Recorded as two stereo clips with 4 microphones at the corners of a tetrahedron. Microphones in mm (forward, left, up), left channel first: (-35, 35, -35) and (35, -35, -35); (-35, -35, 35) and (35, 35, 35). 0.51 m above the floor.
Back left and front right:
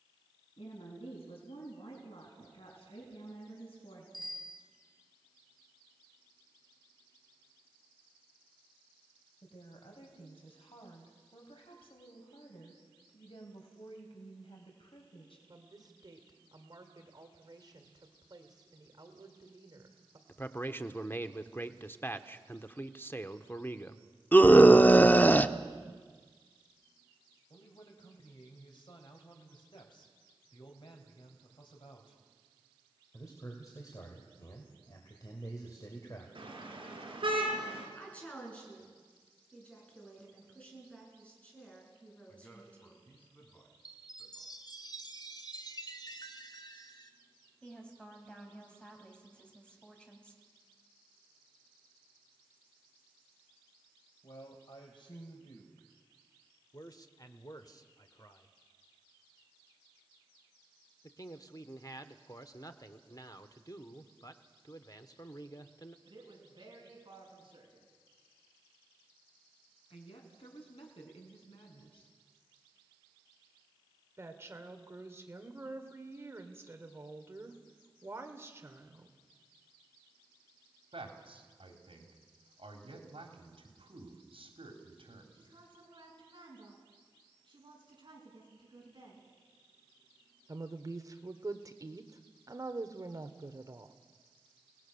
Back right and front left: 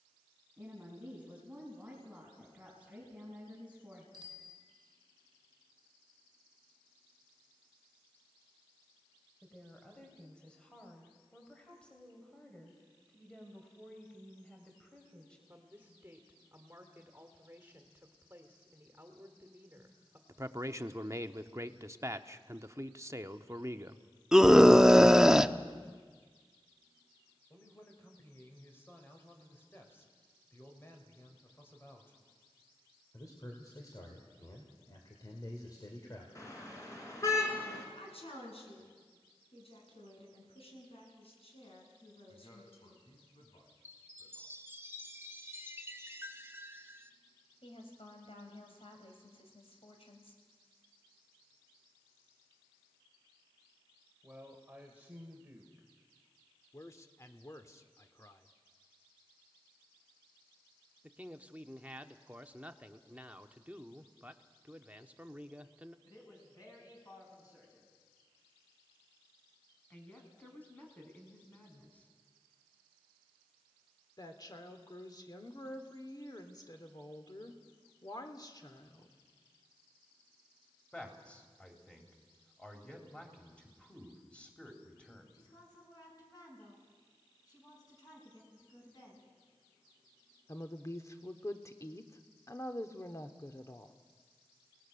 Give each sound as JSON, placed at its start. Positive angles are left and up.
{"t": 0.6, "sound": "a woman speaking", "azimuth_deg": 120, "distance_m": 4.5}
{"t": 4.1, "sound": "a bicycle bell", "azimuth_deg": 100, "distance_m": 4.0}
{"t": 9.4, "sound": "a woman speaking", "azimuth_deg": 145, "distance_m": 3.0}
{"t": 15.5, "sound": "a woman speaking", "azimuth_deg": -20, "distance_m": 1.7}
{"t": 20.3, "sound": "a man speaking", "azimuth_deg": 85, "distance_m": 0.8}
{"t": 24.3, "sound": "a scream", "azimuth_deg": 115, "distance_m": 0.7}
{"t": 27.5, "sound": "a man speaking", "azimuth_deg": 160, "distance_m": 3.0}
{"t": 33.1, "sound": "a man speaking", "azimuth_deg": 180, "distance_m": 2.5}
{"t": 36.4, "sound": "a car horn", "azimuth_deg": -80, "distance_m": 3.5}
{"t": 38.0, "sound": "a woman speaking", "azimuth_deg": -150, "distance_m": 6.0}
{"t": 42.3, "sound": "a man speaking", "azimuth_deg": -155, "distance_m": 5.0}
{"t": 43.9, "sound": "a chime", "azimuth_deg": 105, "distance_m": 1.0}
{"t": 47.6, "sound": "a woman speaking", "azimuth_deg": -145, "distance_m": 3.5}
{"t": 54.2, "sound": "a man speaking", "azimuth_deg": 120, "distance_m": 2.0}
{"t": 56.7, "sound": "a man speaking", "azimuth_deg": 170, "distance_m": 1.3}
{"t": 61.0, "sound": "a man speaking", "azimuth_deg": 115, "distance_m": 1.0}
{"t": 66.0, "sound": "a man speaking", "azimuth_deg": -80, "distance_m": 6.0}
{"t": 69.9, "sound": "a woman speaking", "azimuth_deg": 150, "distance_m": 4.0}
{"t": 74.2, "sound": "a woman speaking", "azimuth_deg": -100, "distance_m": 1.8}
{"t": 80.9, "sound": "a man speaking", "azimuth_deg": -55, "distance_m": 3.0}
{"t": 85.3, "sound": "a woman speaking", "azimuth_deg": -85, "distance_m": 5.5}
{"t": 90.5, "sound": "a woman speaking", "azimuth_deg": -85, "distance_m": 1.1}